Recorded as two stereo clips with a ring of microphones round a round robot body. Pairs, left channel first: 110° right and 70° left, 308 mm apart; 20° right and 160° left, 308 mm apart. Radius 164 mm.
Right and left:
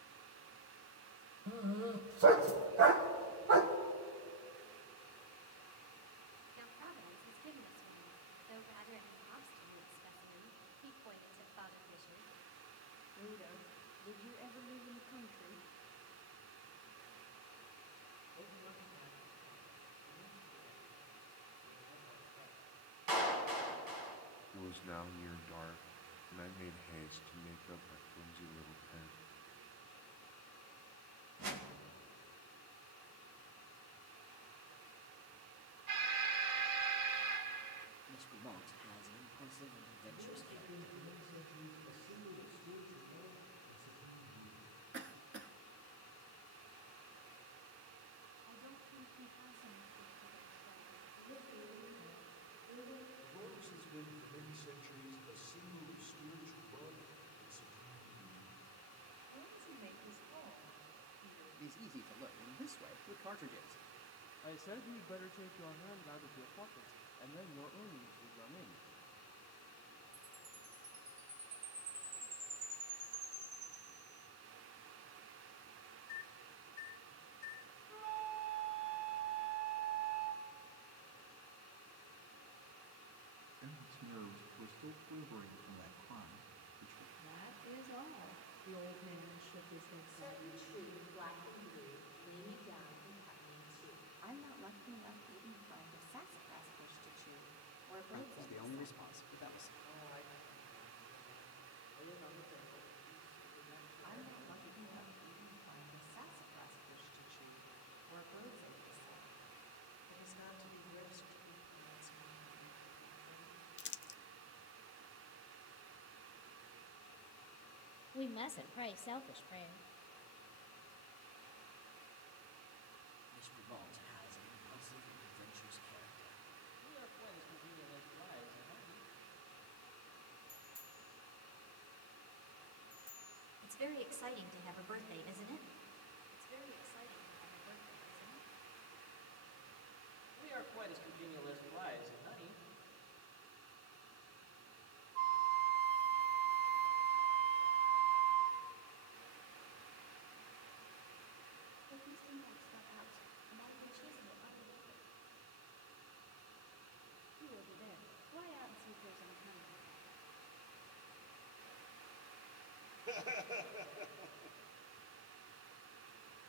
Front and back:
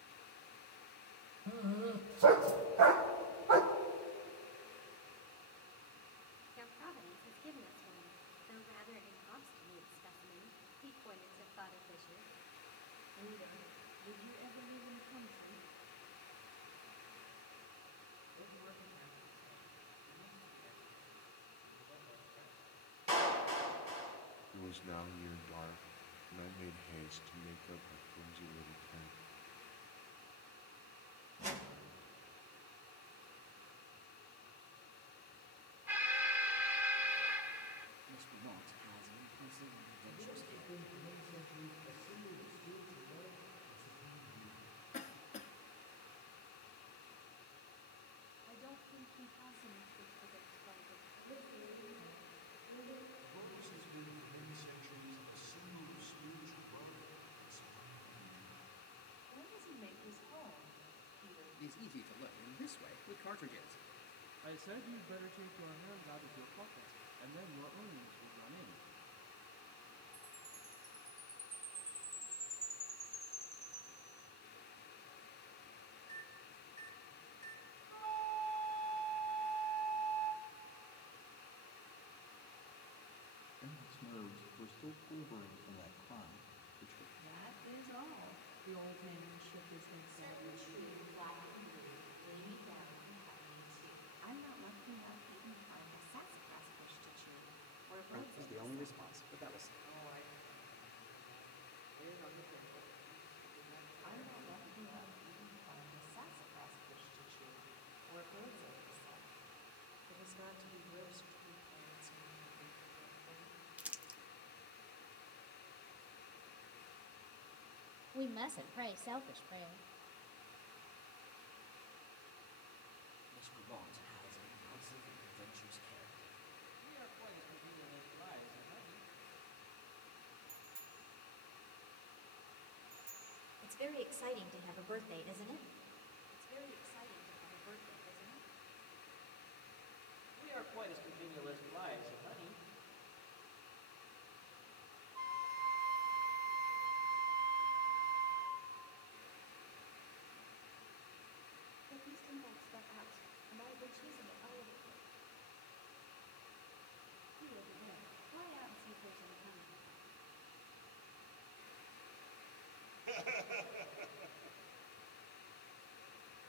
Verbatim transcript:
It was now near dark, and I made haste to make up my flimsy little tent. Must be marked as an impressive and adventurous game. I don't think he has anything to explain. Rhodes has been for many centuries a symbol of spiritual love and supreme. When does he make his call? It's easy to learn this way with cartridges. I said you'd better take your hands out of your pockets, and then your earnings will run in. Emmett Snowes was still quivering from that crime. That is all. The old man shook his head sadly. Tree, black and blue, leaning down and cutting too. I'm not lucky enough to even find a sassafras bush to chew. Or a bird was the only response, but that was all right. I'm not lucky enough to even find a sassafras bush to chew. Or a bird was it is now to be roast with plants and honey. We mustn't pray selfish prayer. Mister Bond has an impressive and adventurous character. Your place would be like flies and honey. It's very exciting to have a birthday, isn't it? It's very exciting to have a birthday, isn't it? We are quite as congenial as flies and honey.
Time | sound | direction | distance
1.5 | a dog barking | 115° left | 1.3 m
6.6 | a woman speaking | 65° left | 1.5 m
13.2 | a woman speaking | 160° left | 1.6 m
18.4 | a man speaking | 135° left | 5 m
23.1 | a clap | 90° left | 5.5 m
24.5 | a man speaking | 40° right | 0.8 m
31.4 | a whoosh | 90° left | 2.5 m
35.9 | an alarm | 75° left | 1.2 m
38.1 | a man speaking | 160° left | 0.9 m
40.1 | a man speaking | 35° left | 6 m
44.9 | a cough | 35° left | 0.9 m
48.5 | a woman speaking | 65° left | 1.6 m
51.1 | a woman speaking | 110° left | 7 m
53.2 | a man speaking | 140° left | 5.5 m
59.3 | a woman speaking | 50° left | 2.5 m
61.6 | a man speaking | 5° right | 0.7 m
64.4 | a woman speaking | 175° left | 0.8 m
70.1 | a chime | 80° left | 2.5 m
76.1 | a microwave | 140° right | 1.4 m
77.9 | a flute | 125° left | 5 m
83.6 | a man speaking | 45° left | 1.0 m
87.2 | a woman speaking | 115° left | 1.6 m
90.1 | a woman speaking | 155° left | 3.5 m
94.2 | a woman speaking | 145° left | 1.8 m
98.1 | a man speaking | 125° right | 1.2 m
99.8 | a man speaking | 140° left | 4 m
104.0 | a woman speaking | 85° left | 4 m
110.1 | a woman speaking | 125° right | 1.8 m
113.8 | crumpling | 120° right | 0.6 m
118.1 | a woman speaking | 150° right | 0.7 m
123.3 | a man speaking | 75° left | 3 m
126.8 | a man speaking | 115° left | 5 m
130.5 | a bicycle bell | 140° left | 4 m
133.6 | a woman speaking | 90° left | 1.7 m
136.3 | a woman speaking | 65° left | 1.9 m
140.3 | a man speaking | 90° left | 4.5 m
145.2 | a flute | 80° left | 1.4 m
151.9 | a woman speaking | 55° left | 3 m
157.4 | a woman speaking | 115° left | 1.5 m
163.1 | laughter | 145° left | 1.3 m